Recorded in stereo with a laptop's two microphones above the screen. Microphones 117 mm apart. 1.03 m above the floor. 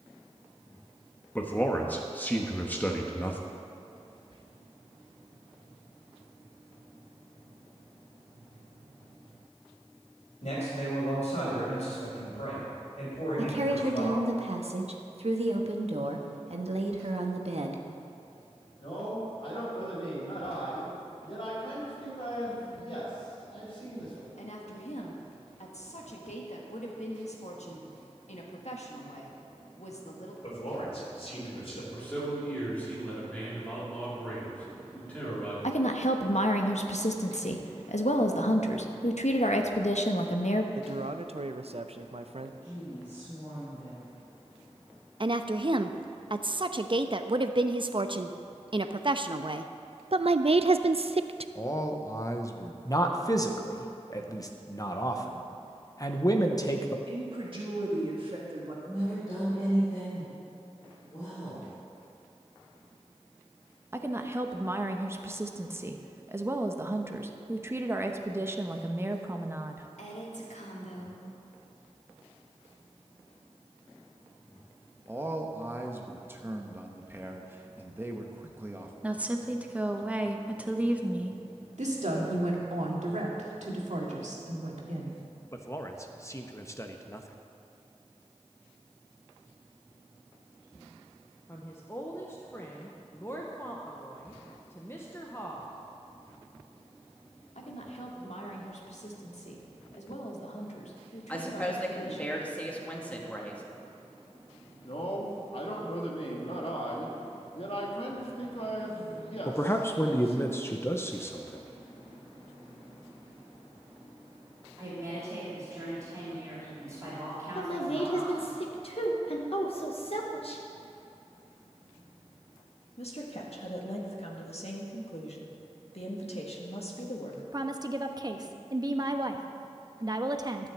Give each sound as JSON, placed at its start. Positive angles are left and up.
{"t": 1.4, "sound": "a man speaking", "side_deg": 15, "distance_m": 1.1}
{"t": 4.3, "sound": "whispering", "side_deg": -45, "distance_m": 1.1}
{"t": 10.4, "sound": "a man speaking", "side_deg": 65, "distance_m": 3.5}
{"t": 13.4, "sound": "a woman speaking", "side_deg": -60, "distance_m": 1.1}
{"t": 18.8, "sound": "a man speaking", "side_deg": 50, "distance_m": 4.5}
{"t": 24.4, "sound": "a woman speaking", "side_deg": 70, "distance_m": 1.4}
{"t": 30.4, "sound": "a man speaking", "side_deg": 55, "distance_m": 3.5}
{"t": 31.9, "sound": "a man speaking", "side_deg": 10, "distance_m": 3.0}
{"t": 35.6, "sound": "a woman speaking", "side_deg": 75, "distance_m": 0.9}
{"t": 40.8, "sound": "a man speaking", "side_deg": -60, "distance_m": 0.6}
{"t": 42.6, "sound": "a woman speaking", "side_deg": 15, "distance_m": 3.5}
{"t": 45.2, "sound": "a woman speaking", "side_deg": -45, "distance_m": 0.7}
{"t": 50.1, "sound": "a woman speaking", "side_deg": -55, "distance_m": 0.5}
{"t": 51.5, "sound": "a man speaking", "side_deg": 25, "distance_m": 0.8}
{"t": 52.9, "sound": "a man speaking", "side_deg": 30, "distance_m": 0.9}
{"t": 57.1, "sound": "a woman speaking", "side_deg": -45, "distance_m": 1.5}
{"t": 58.9, "sound": "a woman speaking", "side_deg": 35, "distance_m": 4.5}
{"t": 63.9, "sound": "a woman speaking", "side_deg": -20, "distance_m": 1.0}
{"t": 70.0, "sound": "a woman speaking", "side_deg": 80, "distance_m": 2.0}
{"t": 75.1, "sound": "a man speaking", "side_deg": -20, "distance_m": 0.9}
{"t": 79.0, "sound": "a woman speaking", "side_deg": -10, "distance_m": 1.1}
{"t": 81.8, "sound": "a woman speaking", "side_deg": -75, "distance_m": 1.9}
{"t": 85.5, "sound": "a man speaking", "side_deg": 25, "distance_m": 1.1}
{"t": 91.5, "sound": "a woman speaking", "side_deg": 20, "distance_m": 0.8}
{"t": 97.5, "sound": "a woman speaking", "side_deg": 75, "distance_m": 2.0}
{"t": 101.3, "sound": "a woman speaking", "side_deg": 10, "distance_m": 2.0}
{"t": 104.8, "sound": "a man speaking", "side_deg": 55, "distance_m": 1.6}
{"t": 109.5, "sound": "a man speaking", "side_deg": 20, "distance_m": 0.7}
{"t": 114.8, "sound": "a woman speaking", "side_deg": -25, "distance_m": 3.0}
{"t": 117.5, "sound": "a woman speaking", "side_deg": 55, "distance_m": 1.0}
{"t": 123.0, "sound": "a woman speaking", "side_deg": 60, "distance_m": 1.7}
{"t": 127.5, "sound": "a woman speaking", "side_deg": -35, "distance_m": 1.0}